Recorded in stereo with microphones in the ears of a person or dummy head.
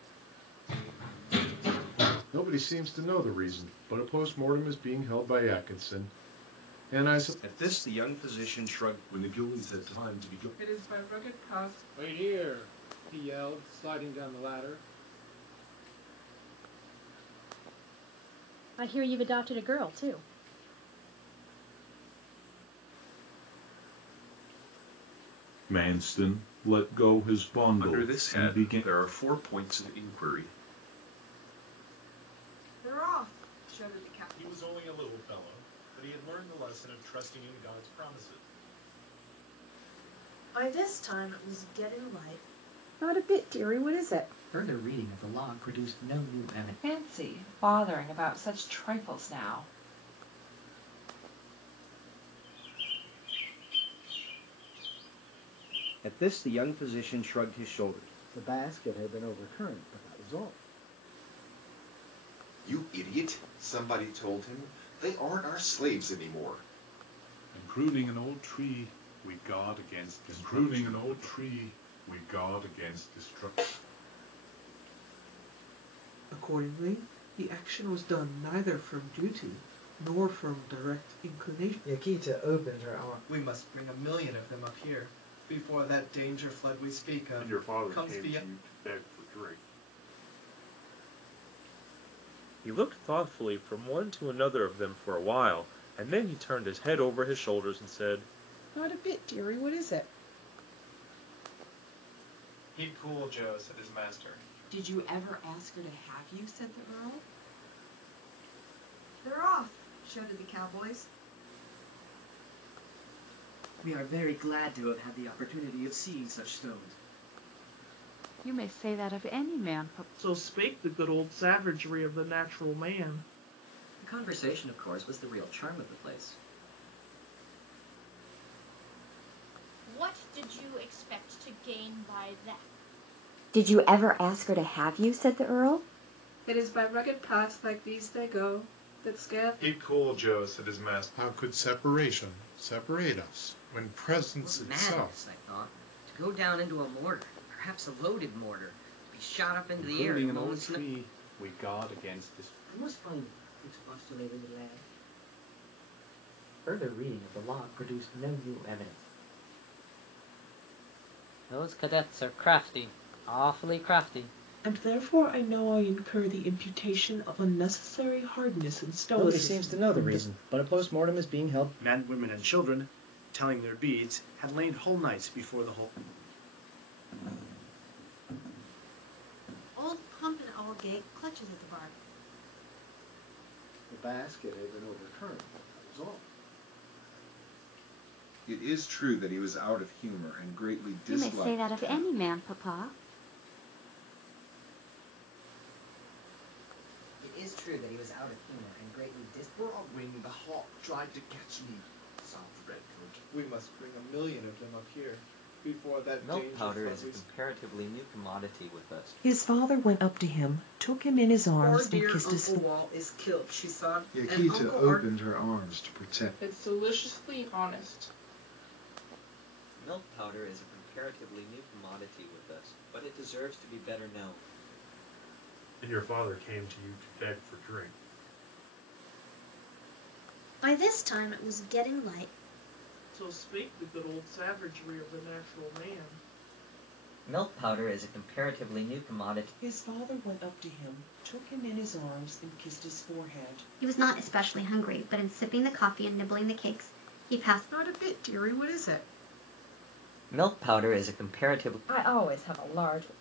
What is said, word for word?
Nobody seems to know the reason, but a post-mortem is being held by Atkinson. And I said, at this, the young physician shrugged. When the Gillies had time to be go- It is my rugged cusp. Wait here, he yelled, sliding down the ladder. I hear you've adopted a girl, too. Manston let go his bundle. Under this head, began- there are four points of inquiry. We're off, shouted the captain. He was only a little fellow, but he had learned the lesson of trusting in God's promises. By this time, it was getting light. Not a bit, dearie. What is it? Further reading of the log produced no new evidence. Fancy bothering about such trifles now. At this, the young physician shrugged his shoulders. The basket had been overturned, but that was all. You idiot, somebody told him. They aren't our slaves anymore. And pruning an old tree, we guard against destruction. Pruning an old tree, we guard against destruction. Accordingly, the action was done neither from duty nor from direct inclination. Yakita opened her arm. We must bring a million of them up here before that danger flood we speak of. And your father comes came to you to beg for drink. He looked thoughtfully from one to another of them for a while, and then he turned his head over his shoulders and said, Not a bit, dearie. What is it? Keep cool, Joe, said his master. Did you ever ask her to have you, said the Earl. They're off, shouted the cowboys. We are very glad to have had the opportunity of seeing such stones. You may say that of any man. So spake the good old savagery of the natural man. The conversation, of course, was the real charm of the place. What did you expect to gain by that? Did you ever ask her to have you, said the Earl. It is by rugged paths like these they go, that scaff... Keep cool, Joe, said his master. How could separation separate us, when presence what itself... madness, I thought, to go down into a mortar, perhaps a loaded mortar, to be shot up into the air... Including an old tree, we guard against this... I must find it, expostulated the lad. Further reading of the log produced no new evidence. Those cadets are crafty. Awfully crafty. And therefore I know I incur the imputation of unnecessary hardness and stoicism. Nobody seems to know the reason, but a post-mortem is being held. Men, women, and children, telling their beads, had lain whole nights before the whole... Old Pump and Allgate clutches at the bark. The basket had been overturned, that was all. It is true that he was out of humor and greatly disliked... You may say that of any man, Papa. It is true that he was out of humor and greatly disliked... Broadwing the hawk tried to catch me, sobbed Redcoat. We must bring a million of them up here before that milk powder is a comparatively new commodity with us. His father went up to him, took him in his arms, and kissed Uncle his foot. Wall is killed, she sobbed. Yakita opened her arms to protect. It's deliciously honest. Milk powder is a comparatively new commodity with us, but it deserves to be better known. And your father came to you to beg for drink. By this time it was getting light. So spake the good old savagery of the natural man. Milk powder is a comparatively new commodity. His father went up to him, took him in his arms, and kissed his forehead. He was not especially hungry, but in sipping the coffee and nibbling the cakes, he passed... Not a bit, dearie. What is it? Milk powder is a comparative... I always have a large...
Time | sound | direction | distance
0.7 | running footsteps | 30° left (ahead or behind) | 3 m
2.3 | a man speaking | 50° right (ahead or behind) | 0.8 m
7.4 | a man speaking | 75° left (ahead or behind) | 1.0 m
9.1 | a man speaking | 80° left | 2 m
10.6 | a woman speaking | 80° left | 1.6 m
12.0 | a man speaking | 40° right (ahead or behind) | 1.8 m
18.8 | a woman speaking | 25° right (ahead or behind) | 0.7 m
25.7 | a man speaking | 55° left (ahead or behind) | 0.6 m
27.8 | a man speaking | 65° left (ahead or behind) | 1.1 m
32.8 | a woman speaking | 80° left | 2 m
34.4 | a man speaking | 70° left (ahead or behind) | 3 m
40.5 | a woman speaking | 80° left | 1.5 m
43.0 | a woman speaking | 10° right (ahead or behind) | 1.0 m
44.5 | a man speaking | 65° left (ahead or behind) | 1.5 m
46.8 | a woman speaking | centre (ahead or behind) | 2 m
52.3 | a bird | 40° left (ahead or behind) | 3.5 m
56.0 | a man speaking | 30° left (ahead or behind) | 0.5 m
58.4 | a man speaking | 15° left (ahead or behind) | 0.6 m
62.6 | a man speaking | 40° left (ahead or behind) | 2.5 m
67.5 | a man speaking | 50° left (ahead or behind) | 0.9 m
70.3 | a man speaking | 85° left | 1.7 m
73.6 | a snare drum | 35° left (ahead or behind) | 1.4 m
76.3 | a woman speaking | 45° right (ahead or behind) | 0.9 m
81.8 | a man speaking | 10° left (ahead or behind) | 2 m
83.3 | a woman speaking | 70° left (ahead or behind) | 3 m
87.4 | a man speaking | 10° left (ahead or behind) | 1.9 m
92.7 | a man speaking | centre (ahead or behind) | 0.6 m
98.8 | a woman speaking | 30° left (ahead or behind) | 0.7 m
102.8 | a man speaking | 40° left (ahead or behind) | 3.5 m
104.7 | a woman speaking | 70° left (ahead or behind) | 1.3 m
109.2 | a woman speaking | 80° left | 1.5 m
113.8 | a man speaking | 60° left (ahead or behind) | 1.7 m
118.4 | a woman speaking | centre (ahead or behind) | 0.7 m
120.2 | a woman speaking | 50° right (ahead or behind) | 0.7 m
124.0 | a man speaking | 75° left (ahead or behind) | 2 m
129.9 | a woman speaking | 40° right (ahead or behind) | 1.3 m
133.5 | a woman speaking | 10° right (ahead or behind) | 0.7 m
136.5 | a woman speaking | 85° left | 3 m
139.6 | a man speaking | 80° left | 2.5 m
141.2 | a man speaking | 50° left (ahead or behind) | 0.8 m
144.4 | a man speaking | 65° right (ahead or behind) | 0.9 m
149.8 | a man speaking | 15° left (ahead or behind) | 1.6 m
152.7 | a man speaking | 75° left (ahead or behind) | 2.5 m
156.7 | a man speaking | 15° right (ahead or behind) | 1.9 m
161.5 | a man speaking | 20° left (ahead or behind) | 0.5 m
164.6 | a woman speaking | 60° left (ahead or behind) | 1.2 m
169.2 | a man speaking | 30° right (ahead or behind) | 0.8 m
171.8 | a man speaking | 65° right (ahead or behind) | 0.6 m
176.0 | a dropped coin | 20° left (ahead or behind) | 1.4 m
179.8 | a woman speaking | 80° left | 0.6 m
183.9 | a man speaking | 10° left (ahead or behind) | 1.9 m
188.5 | a man speaking | 60° left (ahead or behind) | 1.5 m
191.1 | a woman speaking | 10° left (ahead or behind) | 0.8 m
197.2 | a man speaking | 65° left (ahead or behind) | 2.5 m
199.6 | a man speaking | 80° left | 1.9 m
203.3 | a woman speaking | 45° left (ahead or behind) | 3 m
206.2 | a man speaking | 20° left (ahead or behind) | 1.3 m
209.2 | a woman speaking | 40° left (ahead or behind) | 0.6 m
211.6 | a woman speaking | 80° left | 1.7 m
214.1 | a man speaking | 65° left (ahead or behind) | 1.0 m
216.4 | a woman speaking | 45° left (ahead or behind) | 3.5 m
219.8 | a man speaking | 40° left (ahead or behind) | 2.5 m
225.8 | a man speaking | 65° left (ahead or behind) | 3 m
230.6 | a woman speaking | 55° left (ahead or behind) | 0.7 m
233.1 | a woman speaking | 55° left (ahead or behind) | 3.5 m
237.3 | a man speaking | 5° right (ahead or behind) | 2.0 m
239.6 | a woman speaking | 40° left (ahead or behind) | 3 m
243.8 | a woman speaking | 60° left (ahead or behind) | 0.8 m
247.7 | a woman speaking | 70° left (ahead or behind) | 0.8 m
250.3 | a man speaking | 10° right (ahead or behind) | 1.0 m
251.9 | a woman speaking | 20° left (ahead or behind) | 1.1 m